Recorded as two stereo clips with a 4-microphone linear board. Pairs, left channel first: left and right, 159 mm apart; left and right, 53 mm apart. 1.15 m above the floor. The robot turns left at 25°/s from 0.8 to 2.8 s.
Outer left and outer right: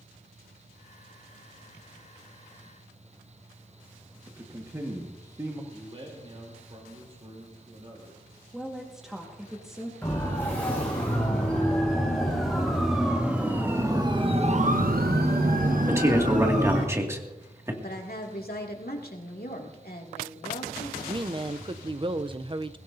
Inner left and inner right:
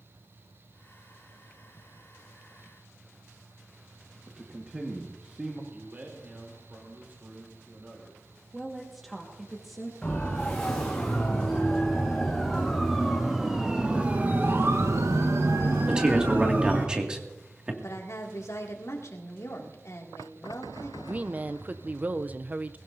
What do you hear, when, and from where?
4.3 s a man speaking: 20° right (ahead or behind), 1.4 m
5.7 s a man speaking: 40° right (ahead or behind), 3 m
8.5 s a woman speaking: 5° right (ahead or behind), 1.5 m
10.0 s a siren: 10° left (ahead or behind), 6 m; by 16.9 s 45° right (ahead or behind), 2.5 m
15.9 s a man speaking: 15° right (ahead or behind), 2 m
17.8 s a woman speaking: 75° left (ahead or behind), 2 m
21.0 s a woman speaking: 30° right (ahead or behind), 0.5 m